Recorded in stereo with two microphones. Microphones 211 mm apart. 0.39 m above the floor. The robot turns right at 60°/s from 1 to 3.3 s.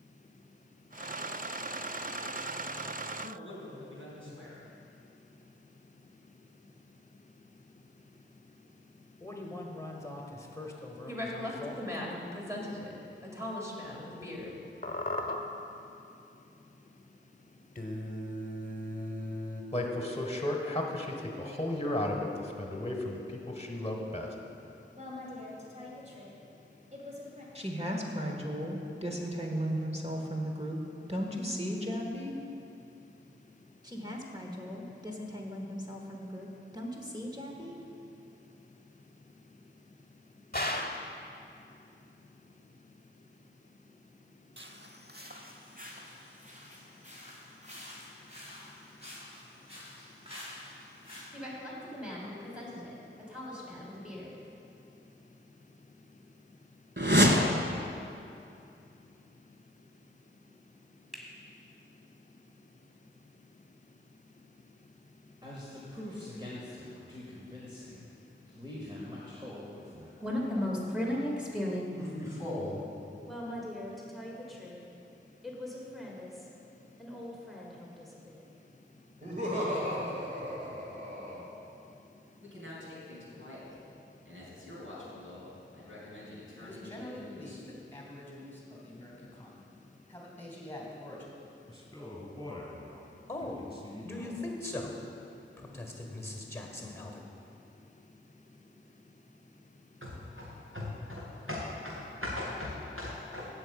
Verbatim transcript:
forty-one runs off his first over. He recollected the man and presented him, a tallish man with a beard. Uh, life was so short, how could she take a whole year out of it to spend away from the people she loved best? Well, my dear, to tell you the truth, it was a friend. She has, cried Joel, disentangling himself from the group. Don't you see, Jappy? She has, cried Joel, disentangling himself from the group. Don't you see, Jappy? He recollected the man who presented it, a tallish man with a beard. As the proofs against him were too convincing to leave him much hope. One of the most thrilling experiences before. Well, my dear, to tell you the truth, it was a friend, as an old friend helped us a bit. We can now take things quietly, and as it's your watch below, I'd recommend you to turn to generally believed that Aborigines of the American continent have an Asiatic origin. A spill of water. Oh, do you think so? Protested Missus Jackson Elvin.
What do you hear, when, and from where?
3.2 s a man speaking: 75° right (ahead or behind), 4 m
9.2 s a man speaking: 15° left (ahead or behind), 1.3 m
11.1 s a woman speaking: 15° right (ahead or behind), 2.0 m
14.8 s a squeak: 45° left (ahead or behind), 0.8 m
17.8 s singing: 40° left (ahead or behind), 0.9 m
19.7 s a man speaking: 30° left (ahead or behind), 1.3 m
25.0 s a woman speaking: 35° right (ahead or behind), 2.5 m
27.6 s a woman speaking: 30° right (ahead or behind), 1.2 m
33.8 s a woman speaking: 20° right (ahead or behind), 1.2 m
40.5 s a gunshot: 45° left (ahead or behind), 0.9 m
44.6 s footsteps: 65° right (ahead or behind), 0.7 m; by 51.2 s 25° right (ahead or behind), 6.5 m
51.3 s a woman speaking: 5° right (ahead or behind), 3 m
57.0 s a whoosh: 55° right (ahead or behind), 0.8 m
61.1 s a finger snap: centre (ahead or behind), 1.8 m
65.4 s a man speaking: 25° right (ahead or behind), 1.5 m
70.2 s a woman speaking: 5° right (ahead or behind), 1.2 m
71.9 s a man speaking: 15° right (ahead or behind), 3.5 m
73.3 s a woman speaking: centre (ahead or behind), 1.7 m
79.2 s laughter: 35° right (ahead or behind), 2.0 m
82.4 s a man speaking: 70° right (ahead or behind), 3.5 m
86.6 s a man speaking: 10° left (ahead or behind), 2.5 m
91.7 s a man speaking: 15° left (ahead or behind), 2.5 m
93.3 s a man speaking: 10° left (ahead or behind), 1.6 m
100.0 s running footsteps: 65° right (ahead or behind), 3 m; by 103.5 s 80° right, 3.5 m